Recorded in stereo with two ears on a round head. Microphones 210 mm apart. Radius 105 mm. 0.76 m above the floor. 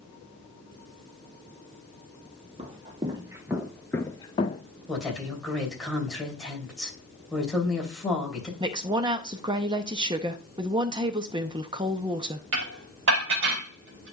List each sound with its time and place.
2.6 s footsteps: 25° right (ahead or behind), 1.1 m; by 4.6 s 25° left (ahead or behind), 0.9 m
4.9 s a woman speaking: centre (ahead or behind), 3.5 m
8.6 s a woman speaking: 20° right (ahead or behind), 0.7 m
12.5 s dishes clattering: 55° right (ahead or behind), 2.5 m